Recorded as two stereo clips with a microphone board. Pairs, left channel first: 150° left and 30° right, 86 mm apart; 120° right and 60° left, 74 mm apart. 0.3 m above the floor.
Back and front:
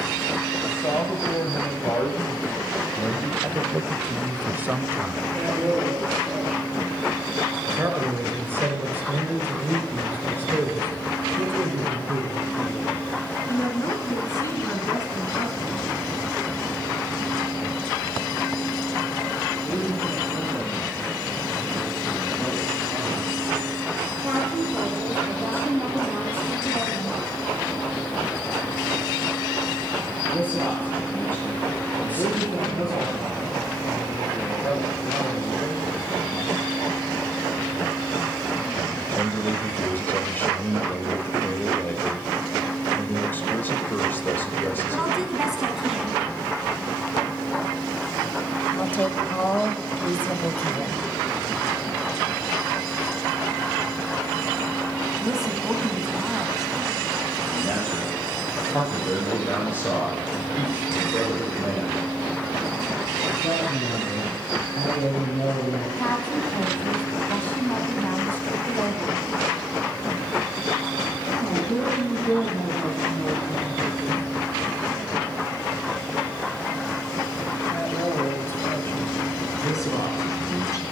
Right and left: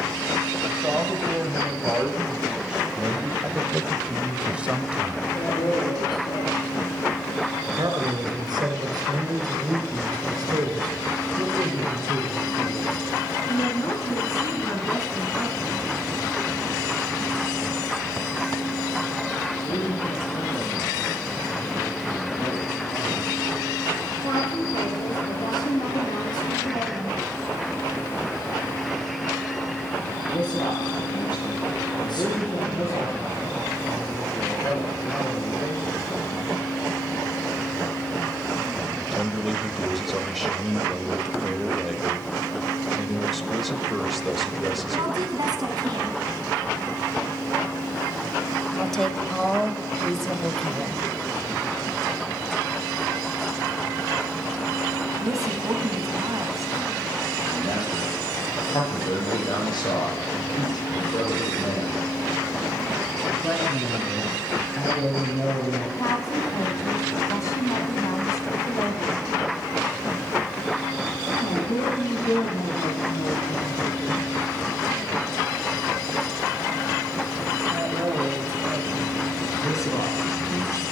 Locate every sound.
0.6 s a man speaking: 130° left, 1.7 m
3.4 s a man speaking: 5° left, 0.9 m
5.3 s a man speaking: 120° right, 5.5 m
7.7 s a man speaking: 35° left, 3.5 m
13.5 s a woman speaking: 155° right, 3 m
19.6 s a man speaking: 170° right, 8.5 m
24.2 s a woman speaking: 140° right, 5.5 m
30.2 s a man speaking: 140° right, 7.5 m
32.2 s a man speaking: 170° right, 6.5 m
39.1 s a man speaking: 150° left, 1.2 m
44.9 s a woman speaking: 55° left, 2.5 m
48.7 s a woman speaking: 165° left, 1.0 m
55.2 s a woman speaking: 50° left, 1.8 m
57.5 s a man speaking: 145° right, 9 m
63.3 s a man speaking: 155° left, 5 m
66.0 s a woman speaking: 145° right, 2 m
71.2 s a woman speaking: 155° right, 7 m
77.7 s a man speaking: 95° left, 1.8 m
79.5 s a man speaking: 160° right, 4 m